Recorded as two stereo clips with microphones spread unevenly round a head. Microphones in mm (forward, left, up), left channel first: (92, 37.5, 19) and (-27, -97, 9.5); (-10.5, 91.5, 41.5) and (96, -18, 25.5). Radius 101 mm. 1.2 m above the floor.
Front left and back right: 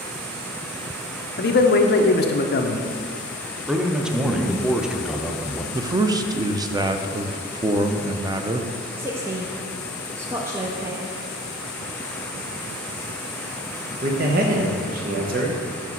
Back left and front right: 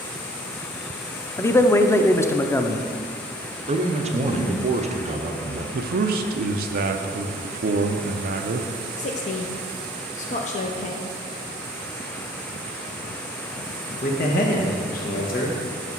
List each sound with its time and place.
1.4 s a man speaking: 60° left, 0.6 m
3.7 s a man speaking: 50° right, 0.7 m
5.7 s a man speaking: 65° right, 0.5 m
9.0 s a woman speaking: 160° left, 0.5 m
14.0 s a man speaking: straight behind, 0.9 m